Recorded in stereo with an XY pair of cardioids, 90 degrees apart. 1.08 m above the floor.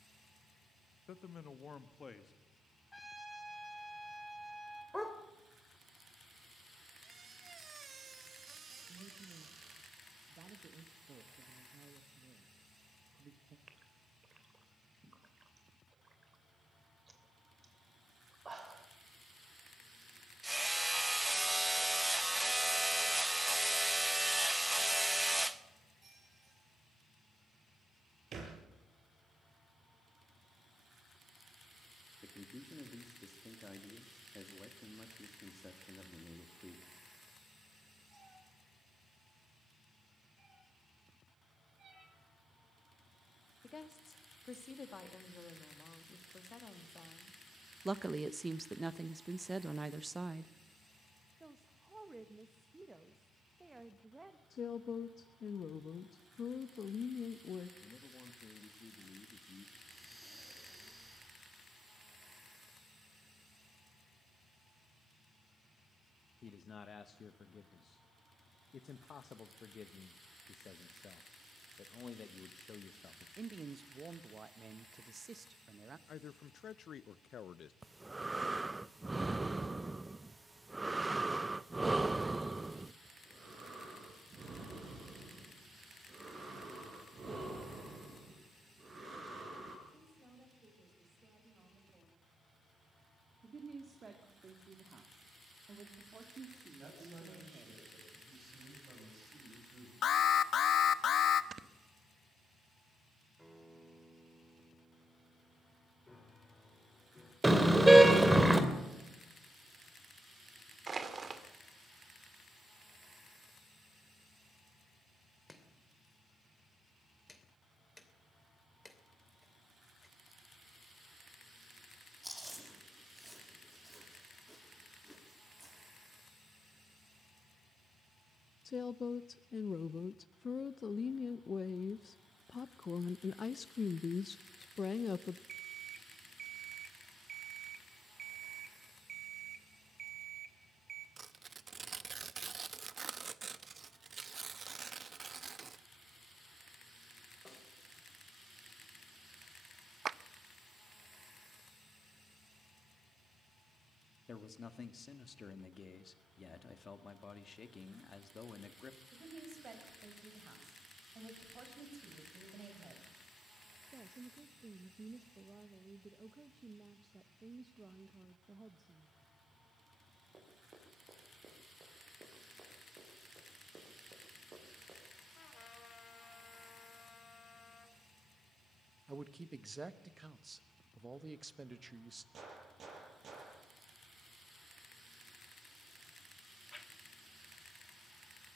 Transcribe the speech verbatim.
Set them in a warm place. దానికి ఉంచుకోవచ్చు. The confusion of these distinct ideas has led to much misconception of the native Creek. The guests, preceded by Angela and Normand, is for set on the side. Luckily, it seems that nothing has been said on either side. Those horrid mosquitoes, they are dreadful. Sailboat and rowboat, full for lenient work. Another one thing which we believe is used. He does not ask your forgiveness. It's impossible to forgive me, he says himself, but only that you would show yourself. The Indians warned the white men to desist from their act, either from treachery or cowardice. The good news spread quickly through the house. And with the fortune sea, that's another ship. You see from the sea through. Sailboat and rowboat furrowed the lenient waves. Popcorn and ice cream booths sprang up. A There was nothing sinister in the gaze, yet I felt my body shaking as though in a grip. The good news spread through the house, and with the portion of tea was driven ahead. Yes, in the first scene of municipal rivalry, did Okochi match that famous drawing card for Hudson? I would keep exact accounts of all the expenditures.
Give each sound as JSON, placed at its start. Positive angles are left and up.
{"t": 1.1, "sound": "a man speaking", "azimuth_deg": 70, "distance_m": 0.8}
{"t": 2.9, "sound": "a trumpet", "azimuth_deg": 15, "distance_m": 5.5}
{"t": 4.9, "sound": "a dog barking", "azimuth_deg": 5, "distance_m": 2.0}
{"t": 7.0, "sound": "a squeak", "azimuth_deg": -50, "distance_m": 0.9}
{"t": 8.9, "sound": "a man speaking", "azimuth_deg": -55, "distance_m": 1.4}
{"t": 13.7, "sound": "a gasp", "azimuth_deg": -35, "distance_m": 2.5}
{"t": 20.4, "sound": "hammering", "azimuth_deg": -10, "distance_m": 1.0}
{"t": 26.0, "sound": "a squeak", "azimuth_deg": -40, "distance_m": 8.5}
{"t": 28.3, "sound": "a thud", "azimuth_deg": -65, "distance_m": 5.5}
{"t": 32.2, "sound": "a man speaking", "azimuth_deg": 10, "distance_m": 2.0}
{"t": 38.1, "sound": "a cat meowing", "azimuth_deg": -70, "distance_m": 6.5}
{"t": 43.6, "sound": "a woman speaking", "azimuth_deg": 40, "distance_m": 2.0}
{"t": 47.9, "sound": "a woman speaking", "azimuth_deg": -25, "distance_m": 0.6}
{"t": 51.4, "sound": "a woman speaking", "azimuth_deg": -20, "distance_m": 1.1}
{"t": 54.5, "sound": "a woman speaking", "azimuth_deg": 55, "distance_m": 0.9}
{"t": 57.8, "sound": "a man speaking", "azimuth_deg": 35, "distance_m": 1.7}
{"t": 59.8, "sound": "breathing", "azimuth_deg": -10, "distance_m": 4.0}
{"t": 66.4, "sound": "a man speaking", "azimuth_deg": 50, "distance_m": 1.1}
{"t": 73.4, "sound": "a man speaking", "azimuth_deg": -40, "distance_m": 0.8}
{"t": 76.1, "sound": "a man speaking", "azimuth_deg": 65, "distance_m": 0.5}
{"t": 77.8, "sound": "breathing", "azimuth_deg": -20, "distance_m": 0.5}
{"t": 83.0, "sound": "breathing", "azimuth_deg": -45, "distance_m": 7.0}
{"t": 89.9, "sound": "a woman speaking", "azimuth_deg": -35, "distance_m": 7.5}
{"t": 93.4, "sound": "a woman speaking", "azimuth_deg": -45, "distance_m": 2.5}
{"t": 96.8, "sound": "a man speaking", "azimuth_deg": -60, "distance_m": 8.0}
{"t": 100.0, "sound": "an alarm", "azimuth_deg": 65, "distance_m": 0.9}
{"t": 101.5, "sound": "snoring", "azimuth_deg": -50, "distance_m": 1.0}
{"t": 103.4, "sound": "a guitar", "azimuth_deg": -5, "distance_m": 3.5}
{"t": 106.1, "sound": "a piano", "azimuth_deg": 25, "distance_m": 2.5}
{"t": 107.4, "sound": "a car horn", "azimuth_deg": -15, "distance_m": 2.5}
{"t": 110.9, "sound": "crushing", "azimuth_deg": -40, "distance_m": 2.0}
{"t": 115.5, "sound": "chopping", "azimuth_deg": 15, "distance_m": 2.5}
{"t": 122.2, "sound": "chewing", "azimuth_deg": -5, "distance_m": 8.0}
{"t": 128.7, "sound": "a woman speaking", "azimuth_deg": 40, "distance_m": 0.5}
{"t": 135.5, "sound": "an alarm clock", "azimuth_deg": -55, "distance_m": 1.5}
{"t": 141.2, "sound": "tearing paper", "azimuth_deg": -40, "distance_m": 0.7}
{"t": 147.4, "sound": "a snare drum", "azimuth_deg": 20, "distance_m": 4.0}
{"t": 150.1, "sound": "a clap", "azimuth_deg": -50, "distance_m": 0.5}
{"t": 154.3, "sound": "a man speaking", "azimuth_deg": 40, "distance_m": 1.6}
{"t": 159.1, "sound": "a woman speaking", "azimuth_deg": -45, "distance_m": 5.0}
{"t": 163.9, "sound": "a woman speaking", "azimuth_deg": -30, "distance_m": 1.0}
{"t": 170.3, "sound": "running footsteps", "azimuth_deg": -45, "distance_m": 6.5}
{"t": 175.3, "sound": "a trumpet", "azimuth_deg": 50, "distance_m": 2.5}
{"t": 179.1, "sound": "a man speaking", "azimuth_deg": -25, "distance_m": 1.2}
{"t": 182.3, "sound": "a gunshot", "azimuth_deg": -60, "distance_m": 7.5}
{"t": 186.7, "sound": "a whoosh", "azimuth_deg": 15, "distance_m": 1.9}